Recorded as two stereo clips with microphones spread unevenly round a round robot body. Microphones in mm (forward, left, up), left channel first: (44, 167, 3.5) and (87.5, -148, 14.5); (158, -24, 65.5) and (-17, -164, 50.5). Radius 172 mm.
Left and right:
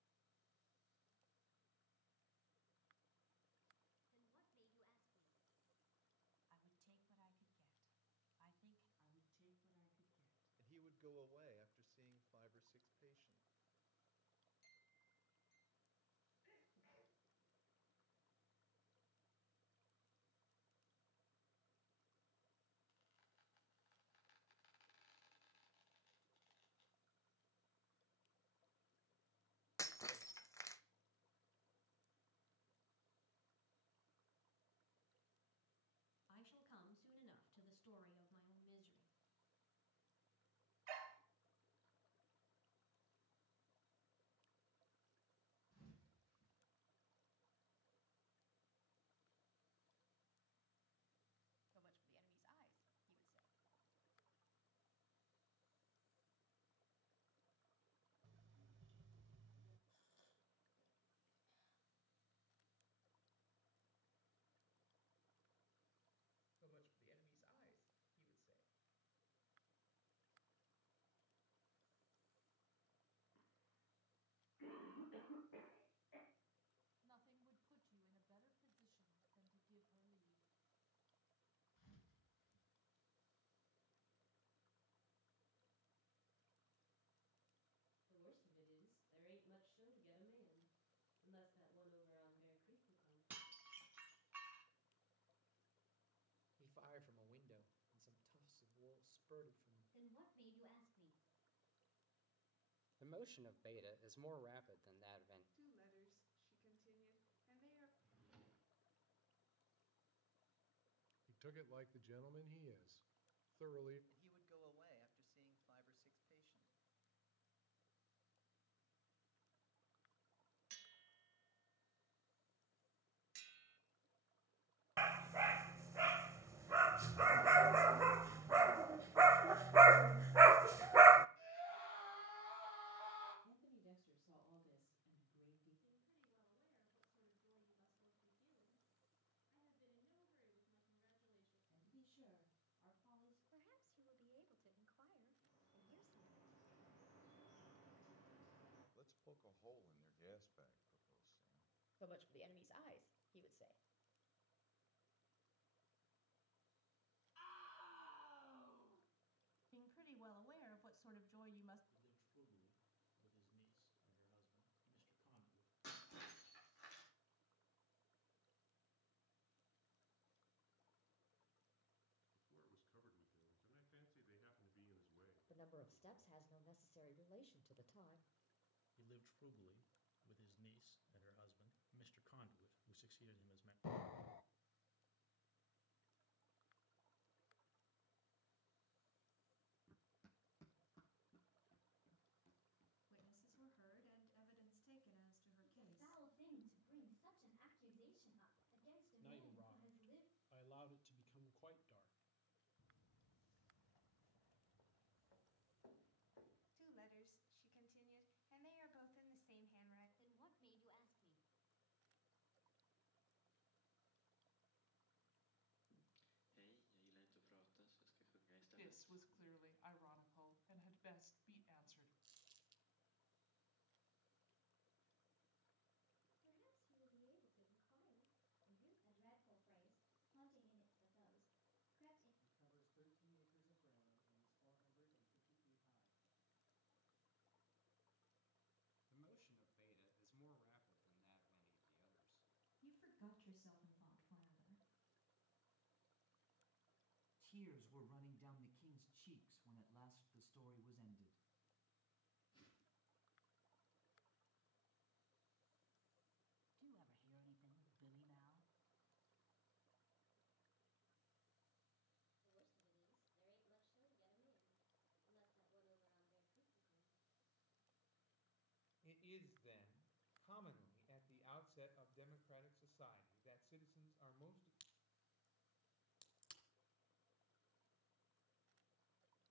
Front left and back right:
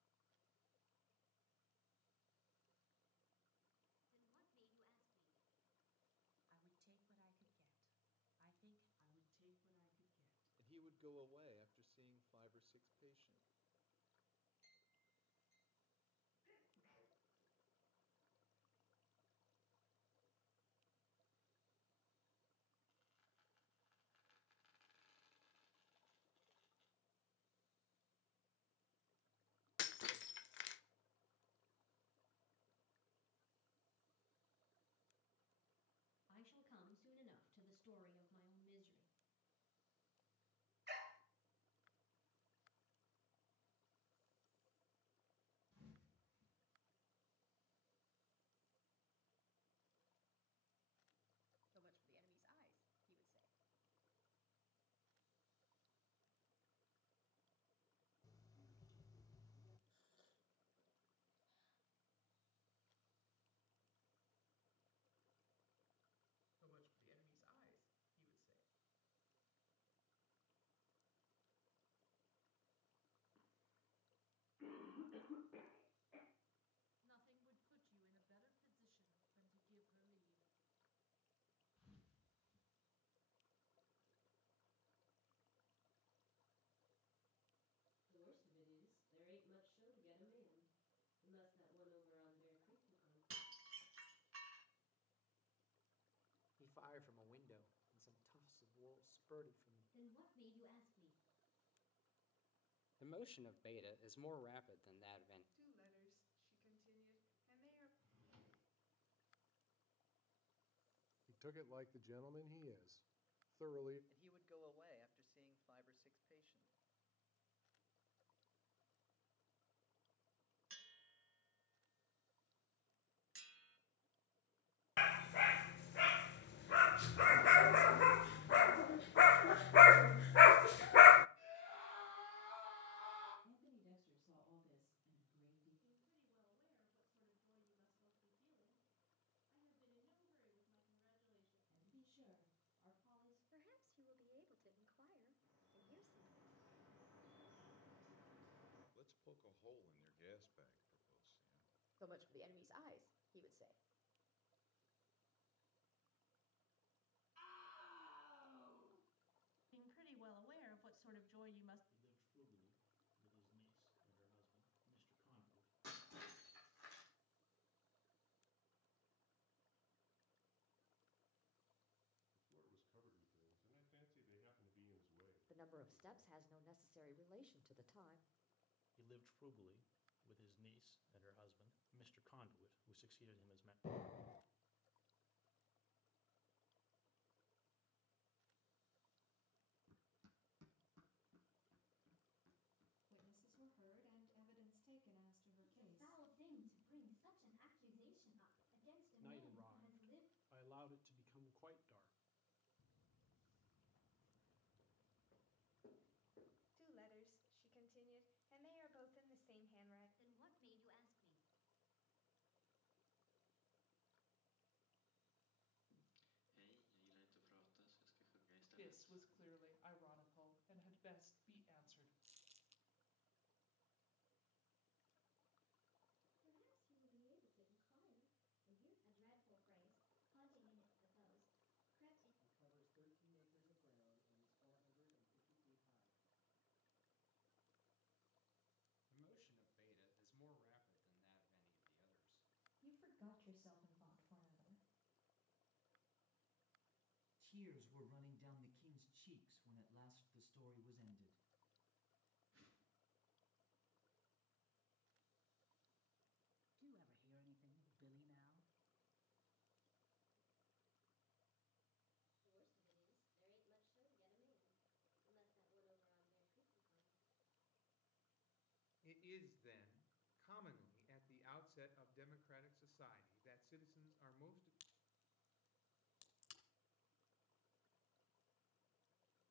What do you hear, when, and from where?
4.1 s a woman speaking: 60° left, 4.5 m
6.5 s a woman speaking: 110° right, 3 m
9.0 s a woman speaking: 170° right, 5 m
10.6 s a man speaking: 130° right, 1.1 m
14.6 s a clink: 165° left, 10 m
16.4 s a sneeze: 115° left, 7 m
22.9 s a squeak: 130° left, 2.5 m
29.8 s breaking glass: 20° left, 0.8 m
36.3 s a woman speaking: 105° left, 4.5 m
40.9 s a dog barking: 100° right, 3.5 m
45.7 s a thud: 165° left, 6.5 m
51.7 s a woman speaking: 105° right, 2.5 m
58.2 s an alarm clock: 35° right, 1.0 m
59.9 s a gasp: 140° left, 5 m
66.6 s a woman speaking: 45° left, 5 m
73.3 s a cough: 130° left, 6.5 m
77.0 s a woman speaking: 160° right, 2 m
81.8 s a thud: 135° left, 2.5 m
88.1 s a woman speaking: 120° left, 6 m
93.3 s dishes clattering: 165° right, 1.9 m
96.6 s a man speaking: 40° right, 1.7 m
99.9 s a woman speaking: 115° left, 6.5 m
103.0 s a man speaking: 15° right, 1.0 m
105.5 s a woman speaking: 170° right, 4.5 m
108.0 s a drawer: 170° right, 2.5 m
111.3 s a man speaking: 80° right, 1.0 m
114.1 s a man speaking: 60° right, 1.7 m
120.7 s a bell: 115° right, 1.6 m
125.0 s a dog barking: straight ahead, 0.6 m
131.4 s a scream: 130° left, 7.5 m
133.4 s a woman speaking: 115° left, 7 m
135.8 s a woman speaking: 130° left, 5.5 m
141.7 s a woman speaking: 150° left, 7 m
143.5 s a woman speaking: 120° right, 2 m
145.4 s dripping: 170° left, 4.5 m
148.9 s a man speaking: 25° left, 1.6 m
152.0 s a woman speaking: 155° left, 1.3 m
157.3 s a scream: 155° left, 7 m
159.7 s a woman speaking: 20° left, 3 m
161.9 s a man speaking: 130° left, 6.5 m
165.8 s breaking glass: 160° left, 9 m
172.3 s a man speaking: 150° left, 3 m
175.5 s a woman speaking: 145° left, 1.3 m
179.0 s a man speaking: 130° left, 1.1 m
183.8 s an explosion: 100° left, 0.7 m
189.9 s running footsteps: 165° right, 1.0 m; by 194.1 s 165° left, 4 m
193.1 s a woman speaking: 150° left, 4 m
195.6 s a woman speaking: 165° left, 9.5 m
199.2 s a man speaking: 150° left, 1.4 m
202.8 s footsteps: 55° left, 1.1 m; by 206.7 s 110° left, 3 m
206.8 s a woman speaking: 125° left, 2.5 m
210.2 s a woman speaking: 25° left, 2.5 m
215.9 s singing: 50° left, 4 m
218.8 s a woman speaking: 105° left, 2.5 m
222.2 s crumpling: 150° right, 1.4 m
226.4 s a woman speaking: 145° left, 7.5 m
229.0 s a woman speaking: 165° left, 8 m
232.4 s a man speaking: 150° left, 10 m
239.1 s a man speaking: 65° left, 2.5 m
242.8 s a woman speaking: 140° left, 2.5 m
247.4 s a man speaking: straight behind, 3 m
252.5 s a whoosh: 175° left, 4 m
256.8 s a man speaking: 105° right, 2.5 m
262.4 s a woman speaking: 160° left, 9.5 m
269.0 s a man speaking: 40° left, 1.7 m
274.8 s a crack: 25° left, 2.5 m